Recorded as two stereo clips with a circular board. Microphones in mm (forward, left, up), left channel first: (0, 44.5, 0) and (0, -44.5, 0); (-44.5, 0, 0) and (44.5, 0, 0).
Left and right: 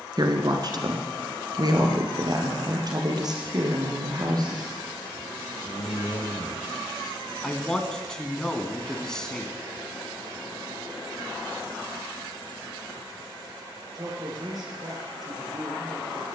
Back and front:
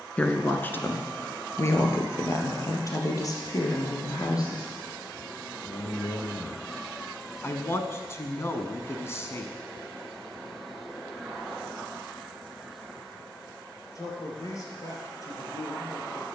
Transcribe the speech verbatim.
Harry watched them. We all did, for that matter, how they disappeared under the houses. I want to know if it is safe. Draco whisked back to the rear of the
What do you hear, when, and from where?
0.2 s a woman speaking: 110° right, 1.5 m; by 4.6 s 135° right, 4.5 m
5.6 s a man speaking: 140° left, 4 m
7.4 s a man speaking: 165° left, 1.6 m
13.9 s a man speaking: 130° right, 5 m